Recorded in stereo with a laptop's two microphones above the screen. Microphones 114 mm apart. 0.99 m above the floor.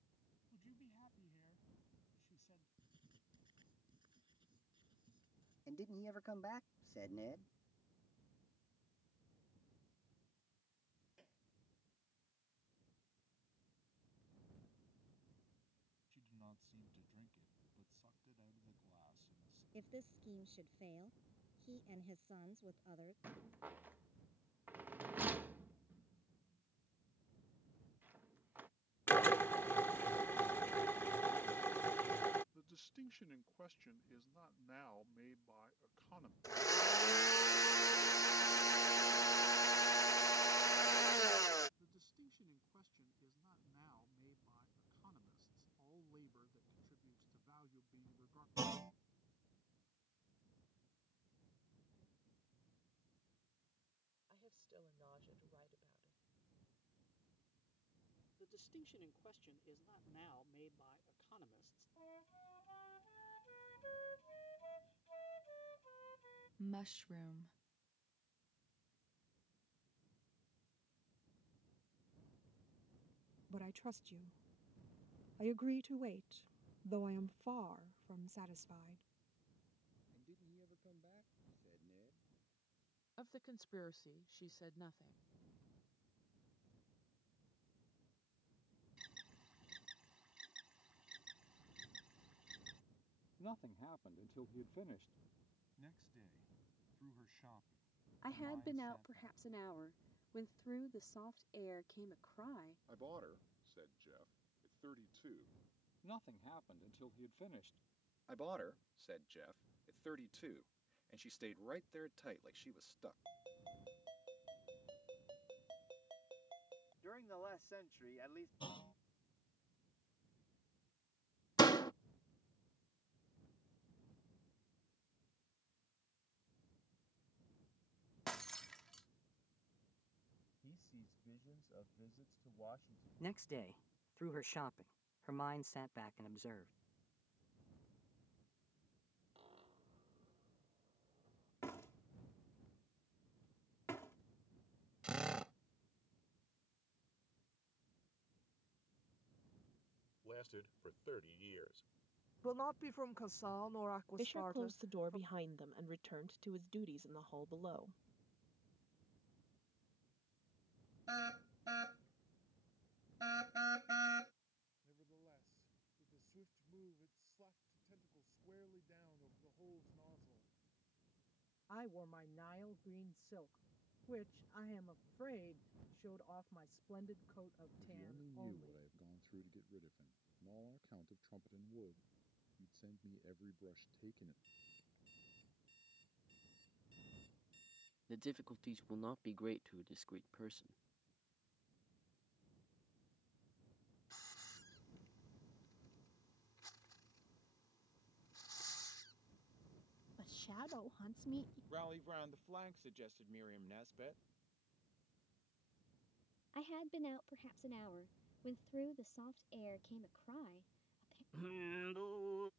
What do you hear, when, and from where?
0.5 s a man speaking: 75° left (ahead or behind); by 2.7 s 85° left
2.8 s writing: 45° right (ahead or behind)
5.7 s a man speaking: 25° left (ahead or behind)
11.2 s a gunshot: 5° right (ahead or behind)
16.1 s a man speaking: 70° right (ahead or behind)
19.7 s a woman speaking: 55° right (ahead or behind)
23.2 s a rattle: 15° right (ahead or behind)
29.1 s a drill: 20° left (ahead or behind)
32.5 s a man speaking: centre (ahead or behind)
36.4 s a blender: 30° left (ahead or behind)
41.8 s a man speaking: 35° right (ahead or behind)
48.6 s a clunk: 30° right (ahead or behind)
54.3 s a woman speaking: 50° right (ahead or behind)
58.4 s a man speaking: 70° left (ahead or behind)
62.0 s a flute: 65° left (ahead or behind)
66.6 s a woman speaking: 10° right (ahead or behind)
73.5 s a woman speaking: 70° right (ahead or behind)
80.1 s a man speaking: 85° right
83.2 s a woman speaking: 35° left (ahead or behind)
89.0 s an alarm: 5° right (ahead or behind)
93.4 s a man speaking: 65° left (ahead or behind)
95.8 s a man speaking: 5° right (ahead or behind)
98.2 s a woman speaking: 30° left (ahead or behind)
102.9 s a man speaking: 40° right (ahead or behind)
106.0 s a man speaking: 65° left (ahead or behind)
108.3 s a man speaking: centre (ahead or behind)
113.2 s a ringtone: 40° right (ahead or behind)
117.0 s a man speaking: 20° left (ahead or behind)
118.6 s a clunk: 45° left (ahead or behind)
121.6 s a door slam: 35° left (ahead or behind)
128.3 s breaking glass: 5° left (ahead or behind)
130.6 s a man speaking: 25° left (ahead or behind)
133.2 s a man speaking: 20° left (ahead or behind)
139.3 s a dropped coin: 60° right (ahead or behind)
141.6 s a door slam: 25° left (ahead or behind)
145.0 s a drill: 5° right (ahead or behind)
150.2 s a man speaking: 60° left (ahead or behind)
152.4 s a woman speaking: 20° left (ahead or behind)
154.2 s a woman speaking: 60° right (ahead or behind)
161.1 s a car horn: 30° right (ahead or behind)
164.8 s a man speaking: 25° right (ahead or behind)
171.7 s a woman speaking: 25° left (ahead or behind)
177.8 s a man speaking: 40° right (ahead or behind)
184.4 s an alarm clock: 45° right (ahead or behind)
188.1 s a man speaking: 10° right (ahead or behind)
194.1 s a hiss: 30° left (ahead or behind)
200.2 s a woman speaking: 40° left (ahead or behind)
201.7 s a woman speaking: 70° right (ahead or behind)
206.5 s a woman speaking: 65° left (ahead or behind)
211.3 s singing: 5° left (ahead or behind)